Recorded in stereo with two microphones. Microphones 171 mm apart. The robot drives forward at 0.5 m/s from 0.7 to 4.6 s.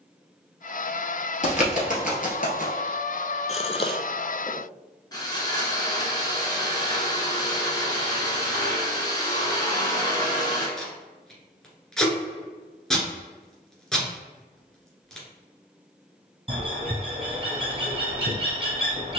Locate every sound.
1.4 s a bird: 45° left (ahead or behind), 1.8 m; by 2.7 s 55° left (ahead or behind), 1.5 m
3.5 s a gasp: 40° left (ahead or behind), 0.5 m; by 4.7 s 20° left (ahead or behind), 1.0 m
5.1 s sawing: 25° left (ahead or behind), 1.5 m
10.8 s tape being pulled: centre (ahead or behind), 1.8 m
16.5 s a bird: 35° right (ahead or behind), 1.7 m